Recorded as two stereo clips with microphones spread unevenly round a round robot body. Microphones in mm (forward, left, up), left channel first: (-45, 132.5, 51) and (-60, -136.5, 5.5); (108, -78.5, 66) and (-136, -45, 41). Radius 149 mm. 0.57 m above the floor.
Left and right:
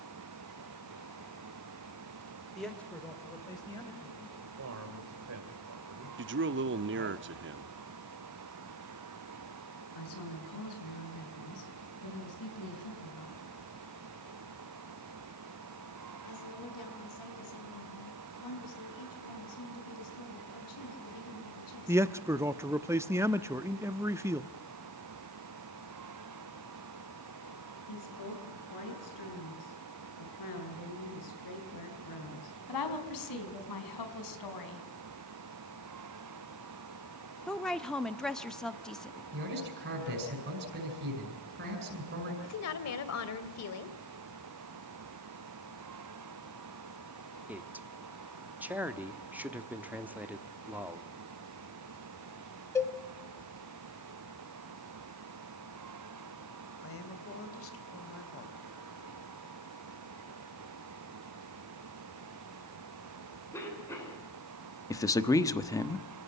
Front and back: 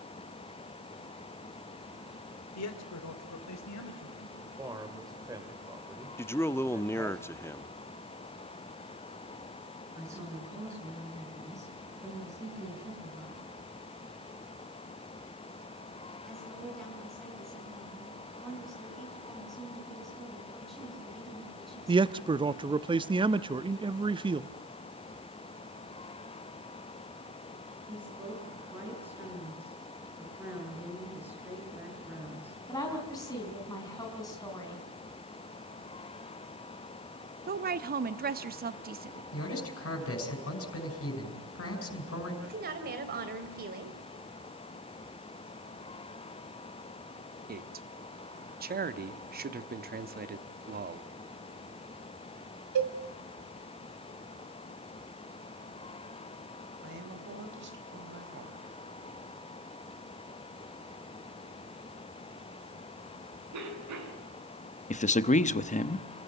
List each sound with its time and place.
2.5 s a man speaking: 5° right, 2.5 m; by 4.3 s 10° left, 5 m
4.4 s a man speaking: 115° right, 2.5 m
6.2 s a man speaking: 90° right, 0.8 m
9.9 s a woman speaking: 90° left, 7.5 m
16.2 s a woman speaking: 80° left, 6.5 m
21.9 s a man speaking: 145° right, 0.7 m
27.9 s a woman speaking: 90° left, 8 m
32.7 s a woman speaking: 70° left, 4.5 m
37.5 s a woman speaking: 175° right, 1.0 m
39.3 s a man speaking: 40° right, 6 m
42.4 s a woman speaking: 115° left, 2.5 m
47.5 s a man speaking: 165° right, 1.3 m
52.8 s a cowbell: 165° left, 1.8 m
56.8 s a woman speaking: 130° left, 4 m
63.5 s a cough: 165° left, 7.5 m
64.9 s a man speaking: 5° left, 1.1 m